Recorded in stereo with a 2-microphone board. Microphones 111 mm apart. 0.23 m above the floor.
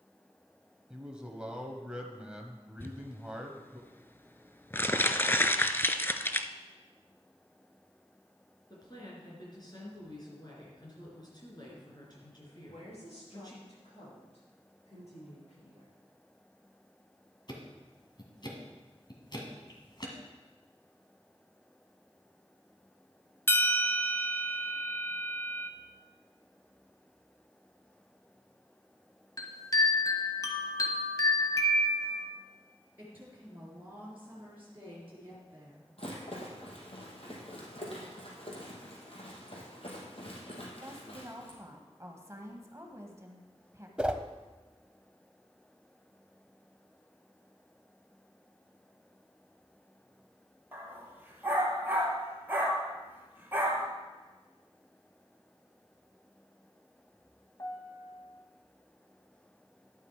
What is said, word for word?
He was a loud, red man, breathing hard. The plan had been to send Louise away until it was too late for her to interfere. Where's the striped coat? Continued It took him a long summer's day to get there. Thus we all taught, all science, all wisdom, pepper.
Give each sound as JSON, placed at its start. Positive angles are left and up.
{"t": 0.9, "sound": "a man speaking", "side_deg": -10, "distance_m": 1.2}
{"t": 2.8, "sound": "crumpling", "side_deg": 20, "distance_m": 0.5}
{"t": 8.7, "sound": "a woman speaking", "side_deg": 40, "distance_m": 3.5}
{"t": 12.6, "sound": "a woman speaking", "side_deg": 75, "distance_m": 6.0}
{"t": 17.5, "sound": "ticking", "side_deg": 45, "distance_m": 1.7}
{"t": 23.5, "sound": "a bell", "side_deg": 20, "distance_m": 0.7}
{"t": 29.4, "sound": "a chime", "side_deg": 35, "distance_m": 1.3}
{"t": 33.0, "sound": "a woman speaking", "side_deg": -20, "distance_m": 4.0}
{"t": 36.0, "sound": "a rattle", "side_deg": 60, "distance_m": 3.0}
{"t": 40.8, "sound": "a woman speaking", "side_deg": -25, "distance_m": 1.4}
{"t": 44.0, "sound": "a whoosh", "side_deg": -10, "distance_m": 0.6}
{"t": 50.7, "sound": "a dog barking", "side_deg": -15, "distance_m": 2.0}
{"t": 57.6, "sound": "a piano", "side_deg": 35, "distance_m": 1.0}